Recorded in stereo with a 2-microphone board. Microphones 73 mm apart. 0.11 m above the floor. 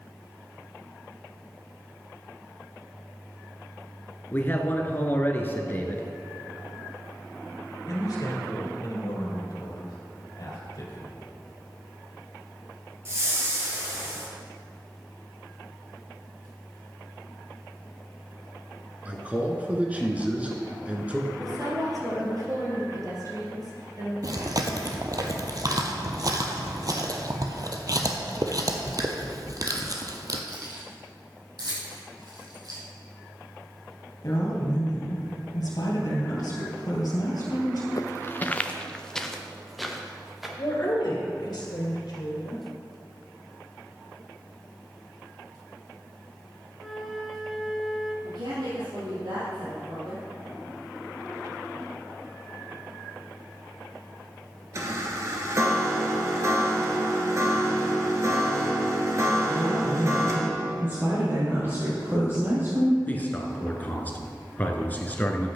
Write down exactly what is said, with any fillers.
We have one at home already, said David. Can you stand for a little more? Asked Tiffany. I called for the cheeses and took... The sidewalks were overflowing with pedestrians and... They're all women, in spite of their nondescript clothes. Nice ones. We're early, exclaimed Julia. You can't make us believe that, said her brother. In spite of their nondescript clothes. Nice ones. Please stop, Lord Constable, cried Lucy, starting up.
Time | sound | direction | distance
4.3 | a man speaking | 25° left (ahead or behind) | 1.2 m
7.9 | a man speaking | 50° left (ahead or behind) | 3 m
13.1 | a whoosh | 40° right (ahead or behind) | 2.5 m
19.1 | a man speaking | 20° right (ahead or behind) | 1.4 m
21.4 | a woman speaking | 50° right (ahead or behind) | 3 m
24.2 | chewing | 50° right (ahead or behind) | 1.2 m
30.5 | keys jangling | 55° right (ahead or behind) | 3.5 m
34.2 | a woman speaking | 55° left (ahead or behind) | 3 m
38.0 | footsteps | 50° left (ahead or behind) | 0.6 m
40.6 | a woman speaking | 55° left (ahead or behind) | 2.5 m
46.8 | a flute | 5° left (ahead or behind) | 1.7 m
48.2 | a woman speaking | 70° right (ahead or behind) | 3 m
54.8 | a chime | 40° right (ahead or behind) | 1.6 m
59.5 | a woman speaking | 25° right (ahead or behind) | 3 m
63.1 | a man speaking | 20° left (ahead or behind) | 1.3 m